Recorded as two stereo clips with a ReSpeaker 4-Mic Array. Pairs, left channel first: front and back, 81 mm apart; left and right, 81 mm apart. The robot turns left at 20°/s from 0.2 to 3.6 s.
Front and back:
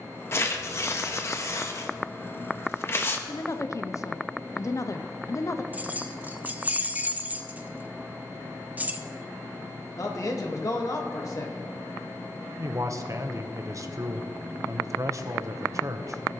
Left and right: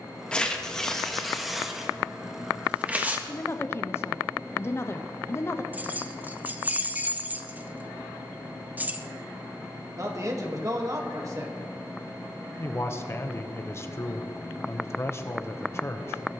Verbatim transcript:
And another key missile. And another. And another. Thought the engine was going off for a second. He was standing, it is true, on the threshold of the church,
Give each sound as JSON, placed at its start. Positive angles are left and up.
{"t": 0.3, "sound": "tearing paper", "azimuth_deg": 20, "distance_m": 1.0}
{"t": 3.3, "sound": "a woman speaking", "azimuth_deg": 45, "distance_m": 0.6}
{"t": 5.7, "sound": "keys jangling", "azimuth_deg": -135, "distance_m": 0.7}
{"t": 10.0, "sound": "a man speaking", "azimuth_deg": -45, "distance_m": 1.6}
{"t": 12.6, "sound": "a man speaking", "azimuth_deg": 140, "distance_m": 0.9}